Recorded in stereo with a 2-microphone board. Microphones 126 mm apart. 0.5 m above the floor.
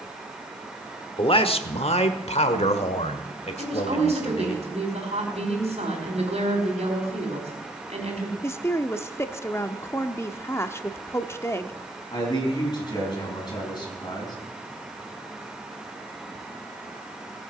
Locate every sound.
1.2 s a man speaking: 45° left (ahead or behind), 1.1 m; by 4.6 s 55° left (ahead or behind), 2 m
3.6 s a woman speaking: 60° right (ahead or behind), 5 m
8.4 s a woman speaking: 20° left (ahead or behind), 0.7 m
12.1 s a man speaking: 35° left (ahead or behind), 5 m